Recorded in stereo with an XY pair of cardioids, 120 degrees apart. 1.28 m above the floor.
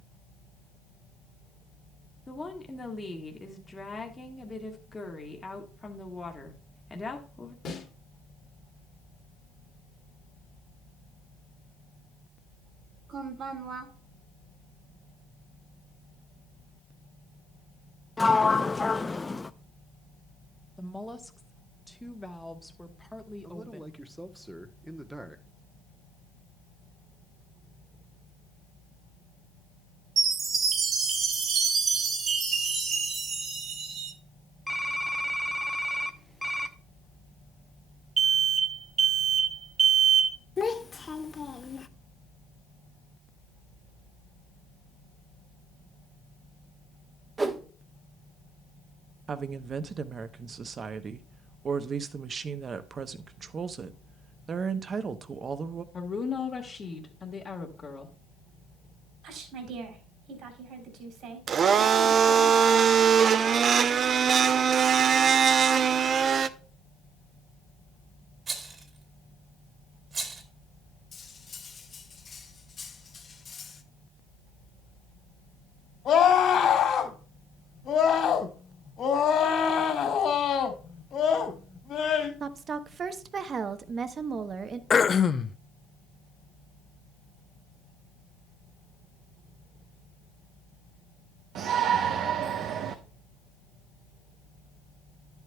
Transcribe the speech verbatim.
The one in the lead is dragging a bit of gurry out from the water and out over. Konbanwa. The mollusk's two valves were partly a open. A little like yourself, sir, in the dark. Having invented American society, or at least the machine that at present controls it, they are entitled to all the... Ro- Harun al-Rashid and the Arab girl. Hush, my dear. He thought he heard the Jew say. Klopstock first beheld Metamolar in...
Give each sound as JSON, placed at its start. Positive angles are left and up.
{"t": 2.3, "sound": "a woman speaking", "azimuth_deg": 15, "distance_m": 1.5}
{"t": 7.7, "sound": "a snare drum", "azimuth_deg": 55, "distance_m": 2.5}
{"t": 13.1, "sound": "a woman speaking", "azimuth_deg": -50, "distance_m": 1.2}
{"t": 18.2, "sound": "a sliding door", "azimuth_deg": 15, "distance_m": 0.5}
{"t": 20.8, "sound": "a woman speaking", "azimuth_deg": 0, "distance_m": 1.2}
{"t": 23.4, "sound": "a man speaking", "azimuth_deg": -5, "distance_m": 1.0}
{"t": 30.2, "sound": "a chime", "azimuth_deg": -55, "distance_m": 2.5}
{"t": 34.7, "sound": "typing on a keyboard", "azimuth_deg": -5, "distance_m": 0.7}
{"t": 38.2, "sound": "an alarm", "azimuth_deg": -40, "distance_m": 1.0}
{"t": 40.6, "sound": "a child speaking", "azimuth_deg": 25, "distance_m": 0.9}
{"t": 47.4, "sound": "a whoosh", "azimuth_deg": -25, "distance_m": 1.2}
{"t": 49.3, "sound": "a woman speaking", "azimuth_deg": -40, "distance_m": 0.9}
{"t": 55.9, "sound": "a woman speaking", "azimuth_deg": 30, "distance_m": 1.6}
{"t": 59.2, "sound": "a woman speaking", "azimuth_deg": -70, "distance_m": 3.5}
{"t": 61.5, "sound": "a blender", "azimuth_deg": -50, "distance_m": 0.6}
{"t": 68.5, "sound": "a rattle", "azimuth_deg": -35, "distance_m": 1.9}
{"t": 71.1, "sound": "cutlery clinking", "azimuth_deg": 35, "distance_m": 1.1}
{"t": 76.0, "sound": "a scream", "azimuth_deg": 55, "distance_m": 3.0}
{"t": 82.4, "sound": "a woman speaking", "azimuth_deg": -40, "distance_m": 0.9}
{"t": 84.9, "sound": "throat clearing", "azimuth_deg": 30, "distance_m": 0.6}
{"t": 91.5, "sound": "a shout", "azimuth_deg": -65, "distance_m": 0.8}